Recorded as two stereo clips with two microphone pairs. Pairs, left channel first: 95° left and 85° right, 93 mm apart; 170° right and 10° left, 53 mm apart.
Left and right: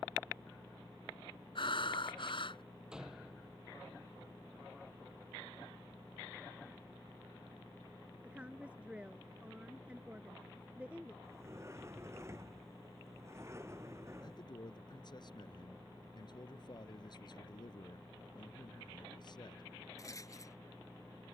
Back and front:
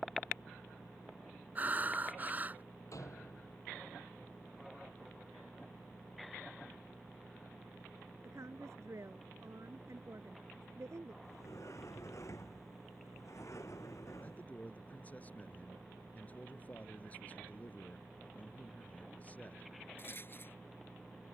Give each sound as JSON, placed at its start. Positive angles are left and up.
{"t": 1.6, "sound": "breathing", "azimuth_deg": 65}
{"t": 2.9, "sound": "a door slam", "azimuth_deg": -170}
{"t": 8.2, "sound": "a woman speaking", "azimuth_deg": -10}
{"t": 11.2, "sound": "a sliding door", "azimuth_deg": -150}
{"t": 14.2, "sound": "a man speaking", "azimuth_deg": 130}
{"t": 20.0, "sound": "a rattle", "azimuth_deg": 145}